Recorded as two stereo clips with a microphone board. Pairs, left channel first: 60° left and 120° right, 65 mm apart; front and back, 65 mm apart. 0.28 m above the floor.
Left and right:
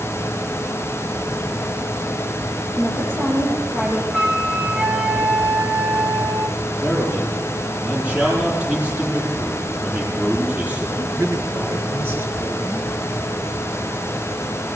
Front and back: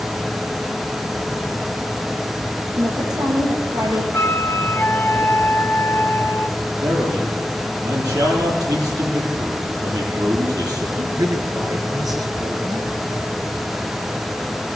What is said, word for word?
Nothing sounding party. Verily, men shall not taste the victory, and be bruised as the stupidity by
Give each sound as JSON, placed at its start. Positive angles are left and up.
{"t": 2.8, "sound": "a woman speaking", "azimuth_deg": -175, "distance_m": 9.5}
{"t": 4.1, "sound": "a flute", "azimuth_deg": -50, "distance_m": 1.0}
{"t": 6.8, "sound": "a man speaking", "azimuth_deg": 170, "distance_m": 10.0}
{"t": 11.0, "sound": "a man speaking", "azimuth_deg": -175, "distance_m": 5.0}